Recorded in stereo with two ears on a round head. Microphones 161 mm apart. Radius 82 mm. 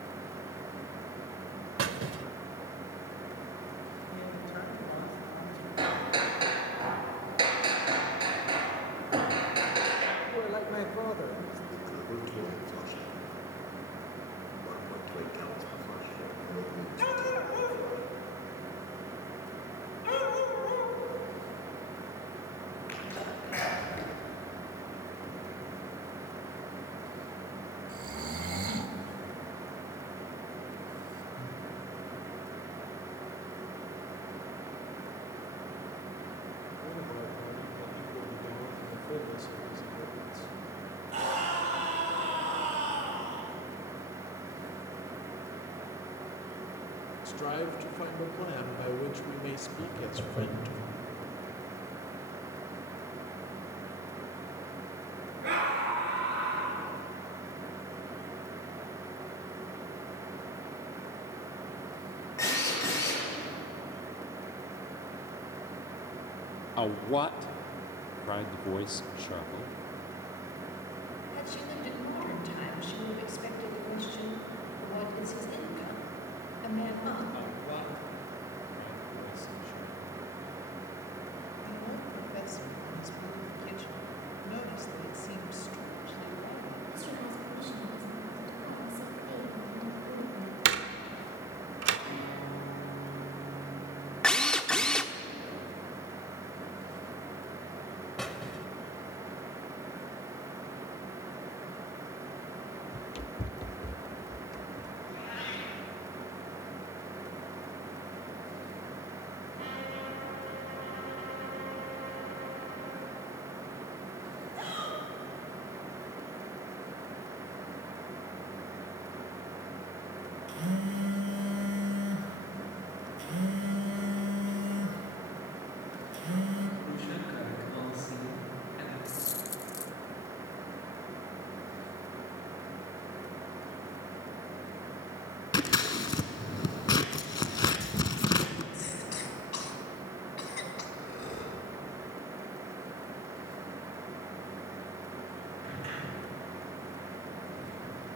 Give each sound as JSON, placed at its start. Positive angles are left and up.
{"t": 1.8, "sound": "a squeak", "side_deg": -80, "distance_m": 0.6}
{"t": 4.1, "sound": "a man speaking", "side_deg": 70, "distance_m": 4.0}
{"t": 5.8, "sound": "hammering", "side_deg": -30, "distance_m": 2.5}
{"t": 10.3, "sound": "a man speaking", "side_deg": 25, "distance_m": 1.7}
{"t": 11.7, "sound": "a toilet flushing", "side_deg": 20, "distance_m": 1.9}
{"t": 17.0, "sound": "a dog barking", "side_deg": 55, "distance_m": 1.8}
{"t": 22.9, "sound": "a sneeze", "side_deg": 15, "distance_m": 8.5}
{"t": 27.9, "sound": "snoring", "side_deg": -45, "distance_m": 1.2}
{"t": 31.3, "sound": "a whoosh", "side_deg": 55, "distance_m": 2.0}
{"t": 36.8, "sound": "a man speaking", "side_deg": 20, "distance_m": 2.0}
{"t": 41.1, "sound": "a scream", "side_deg": -45, "distance_m": 3.5}
{"t": 47.2, "sound": "a man speaking", "side_deg": 35, "distance_m": 1.6}
{"t": 49.8, "sound": "laughter", "side_deg": -10, "distance_m": 2.5}
{"t": 55.4, "sound": "a scream", "side_deg": -65, "distance_m": 9.0}
{"t": 62.4, "sound": "a drill", "side_deg": 20, "distance_m": 9.0}
{"t": 66.8, "sound": "a man speaking", "side_deg": 25, "distance_m": 0.7}
{"t": 71.3, "sound": "a woman speaking", "side_deg": 45, "distance_m": 4.0}
{"t": 77.3, "sound": "a man speaking", "side_deg": 50, "distance_m": 3.0}
{"t": 81.6, "sound": "a woman speaking", "side_deg": 45, "distance_m": 2.5}
{"t": 86.9, "sound": "a woman speaking", "side_deg": -55, "distance_m": 3.0}
{"t": 90.7, "sound": "a door slam", "side_deg": -70, "distance_m": 1.1}
{"t": 92.0, "sound": "a guitar", "side_deg": -30, "distance_m": 7.0}
{"t": 94.2, "sound": "a drill", "side_deg": 5, "distance_m": 1.2}
{"t": 98.2, "sound": "a squeak", "side_deg": 0, "distance_m": 0.8}
{"t": 102.9, "sound": "running footsteps", "side_deg": 35, "distance_m": 0.8}
{"t": 105.0, "sound": "a cat meowing", "side_deg": 85, "distance_m": 5.5}
{"t": 109.6, "sound": "a trumpet", "side_deg": -40, "distance_m": 5.0}
{"t": 114.5, "sound": "a shout", "side_deg": -20, "distance_m": 4.0}
{"t": 120.5, "sound": "a phone buzzing", "side_deg": -80, "distance_m": 3.0}
{"t": 126.8, "sound": "a man speaking", "side_deg": 60, "distance_m": 8.0}
{"t": 129.1, "sound": "a dropped coin", "side_deg": 20, "distance_m": 0.7}
{"t": 135.5, "sound": "scissors", "side_deg": 25, "distance_m": 0.9}
{"t": 138.7, "sound": "a cough", "side_deg": 75, "distance_m": 4.5}
{"t": 141.0, "sound": "breathing", "side_deg": 45, "distance_m": 6.0}
{"t": 145.6, "sound": "a sliding door", "side_deg": -35, "distance_m": 6.0}